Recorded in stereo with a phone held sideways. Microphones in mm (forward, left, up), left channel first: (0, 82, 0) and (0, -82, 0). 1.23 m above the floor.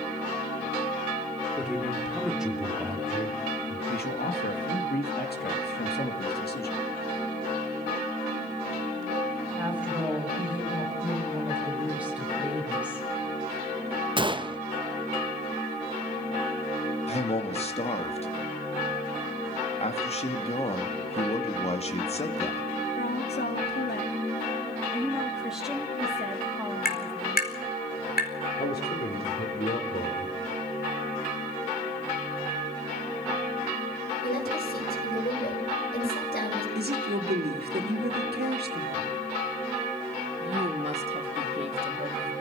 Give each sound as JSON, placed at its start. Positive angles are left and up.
{"t": 1.6, "sound": "a man speaking", "side_deg": -5, "distance_m": 3.0}
{"t": 3.9, "sound": "a man speaking", "side_deg": 80, "distance_m": 2.5}
{"t": 9.6, "sound": "a woman speaking", "side_deg": -5, "distance_m": 6.0}
{"t": 14.2, "sound": "a gunshot", "side_deg": -30, "distance_m": 0.6}
{"t": 17.1, "sound": "a man speaking", "side_deg": 40, "distance_m": 2.5}
{"t": 23.0, "sound": "a woman speaking", "side_deg": 85, "distance_m": 2.5}
{"t": 24.9, "sound": "a woman speaking", "side_deg": -5, "distance_m": 1.8}
{"t": 26.9, "sound": "tapping", "side_deg": 70, "distance_m": 4.5}
{"t": 28.6, "sound": "a man speaking", "side_deg": 75, "distance_m": 5.0}
{"t": 34.2, "sound": "a woman speaking", "side_deg": 75, "distance_m": 6.5}
{"t": 36.8, "sound": "a woman speaking", "side_deg": -80, "distance_m": 2.5}
{"t": 40.4, "sound": "a woman speaking", "side_deg": -40, "distance_m": 2.5}